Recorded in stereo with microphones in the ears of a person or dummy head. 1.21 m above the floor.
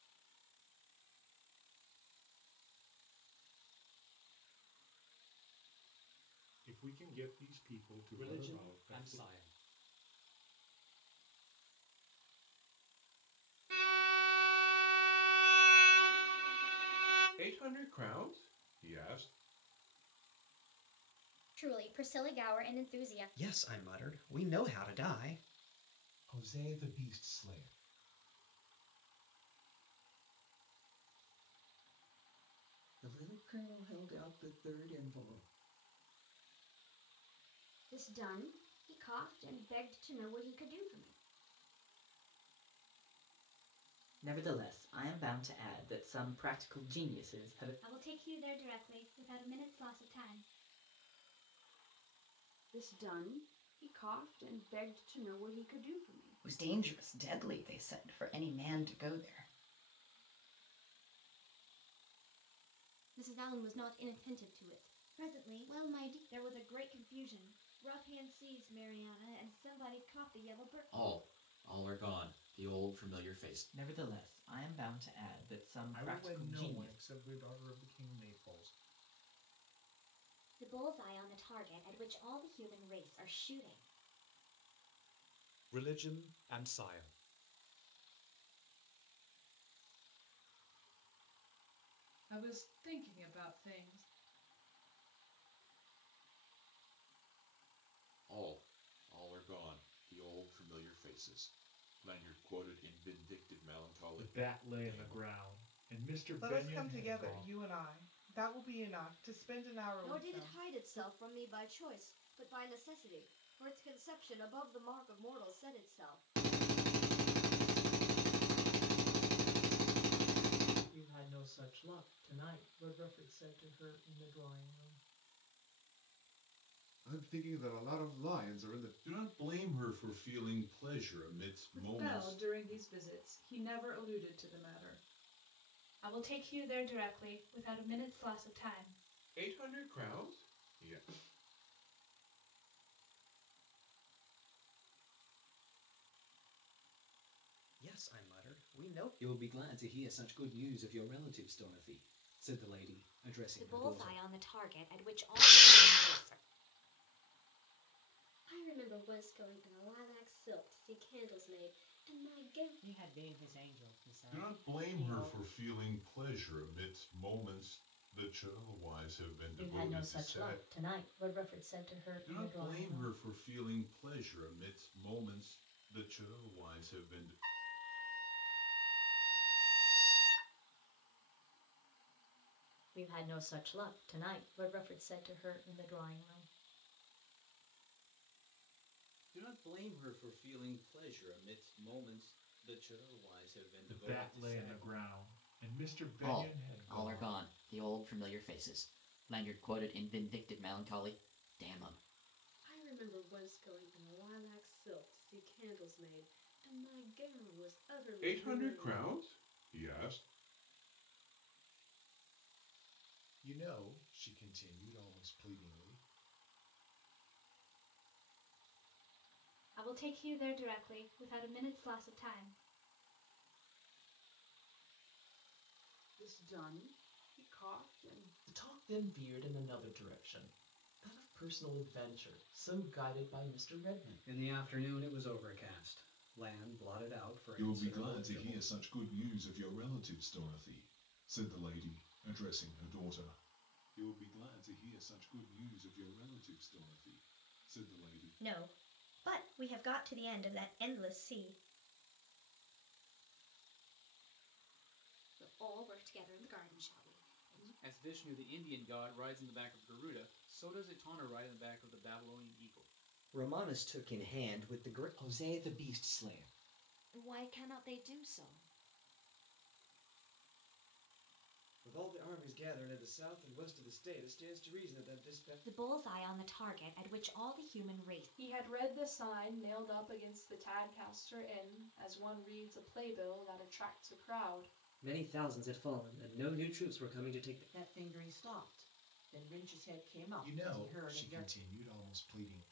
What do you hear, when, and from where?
6.7 s a man speaking: 40° right (ahead or behind), 0.7 m
8.2 s a man speaking: 25° right (ahead or behind), 0.6 m
13.7 s a violin: 60° right (ahead or behind), 0.6 m
17.4 s a man speaking: 10° right (ahead or behind), 0.8 m
21.6 s a woman speaking: 50° left (ahead or behind), 0.5 m
23.4 s a man speaking: 60° left (ahead or behind), 0.7 m
26.3 s a man speaking: 70° right (ahead or behind), 1.6 m
33.0 s a woman speaking: 60° right (ahead or behind), 0.8 m
37.9 s a woman speaking: 80° right, 1.7 m
44.2 s a man speaking: 15° right (ahead or behind), 0.7 m
47.8 s a woman speaking: 45° right (ahead or behind), 0.8 m
52.7 s a woman speaking: 35° right (ahead or behind), 0.6 m
56.4 s a woman speaking: 10° right (ahead or behind), 0.8 m
63.2 s a woman speaking: 70° right (ahead or behind), 0.6 m
65.2 s a woman speaking: 25° right (ahead or behind), 0.6 m
70.9 s a man speaking: 70° right (ahead or behind), 0.9 m
73.7 s a man speaking: 30° right (ahead or behind), 1.5 m
75.9 s a man speaking: 80° right, 1.8 m
80.6 s a woman speaking: 20° right (ahead or behind), 1.2 m
85.7 s a man speaking: 80° left, 0.5 m
92.3 s a woman speaking: 55° right (ahead or behind), 0.9 m
98.3 s a man speaking: 20° right (ahead or behind), 0.6 m
104.2 s a man speaking: 35° right (ahead or behind), 0.9 m
106.4 s a woman speaking: 15° right (ahead or behind), 0.8 m
110.0 s a woman speaking: 75° right (ahead or behind), 1.0 m
116.4 s a drill: 65° right (ahead or behind), 0.6 m
120.9 s a woman speaking: 60° right (ahead or behind), 1.0 m
127.0 s a man speaking: 45° right (ahead or behind), 1.2 m
129.1 s a man speaking: 65° right (ahead or behind), 1.2 m
131.8 s a woman speaking: 15° right (ahead or behind), 1.0 m
136.0 s a woman speaking: 70° right (ahead or behind), 1.6 m
139.4 s a man speaking: 40° right (ahead or behind), 1.3 m
141.1 s a snare drum: 55° right (ahead or behind), 1.1 m
147.8 s a man speaking: 65° left (ahead or behind), 0.5 m
149.2 s a man speaking: 50° right (ahead or behind), 0.7 m
153.6 s a woman speaking: 70° left (ahead or behind), 0.5 m
155.3 s a drill: centre (ahead or behind), 0.6 m
158.5 s a woman speaking: 30° right (ahead or behind), 0.9 m
162.8 s a man speaking: 55° right (ahead or behind), 0.6 m
164.3 s a man speaking: 80° right, 1.4 m
169.6 s a woman speaking: 65° right (ahead or behind), 1.6 m
172.3 s a man speaking: 75° right (ahead or behind), 1.3 m
177.4 s a trumpet: 15° right (ahead or behind), 0.6 m
182.9 s a woman speaking: 15° left (ahead or behind), 0.6 m
189.3 s a man speaking: 35° right (ahead or behind), 0.9 m
193.9 s a man speaking: 85° right, 1.0 m
196.2 s a man speaking: centre (ahead or behind), 0.7 m
202.6 s a woman speaking: 40° right (ahead or behind), 0.9 m
208.2 s a man speaking: 40° right (ahead or behind), 0.8 m
213.4 s a man speaking: 25° left (ahead or behind), 0.6 m
219.8 s a woman speaking: 85° right, 1.3 m
226.2 s a woman speaking: 65° right (ahead or behind), 1.6 m
228.5 s a woman speaking: 65° right (ahead or behind), 1.1 m
234.3 s a man speaking: 10° right (ahead or behind), 0.9 m
237.6 s a man speaking: 20° right (ahead or behind), 1.5 m
244.0 s a man speaking: 15° right (ahead or behind), 1.1 m
248.4 s a woman speaking: 65° right (ahead or behind), 0.7 m
255.4 s a woman speaking: 5° left (ahead or behind), 0.6 m
257.8 s a man speaking: 25° right (ahead or behind), 0.6 m
263.3 s a man speaking: 25° right (ahead or behind), 0.6 m
265.2 s a man speaking: 35° right (ahead or behind), 0.8 m
267.1 s a woman speaking: 5° right (ahead or behind), 0.6 m
271.9 s a man speaking: 25° right (ahead or behind), 0.9 m
275.6 s a woman speaking: 75° right (ahead or behind), 0.6 m
278.4 s a woman speaking: 75° right (ahead or behind), 1.5 m
285.0 s a man speaking: 15° right (ahead or behind), 0.6 m
287.7 s a woman speaking: 60° right (ahead or behind), 1.1 m
290.4 s a man speaking: 55° right (ahead or behind), 0.9 m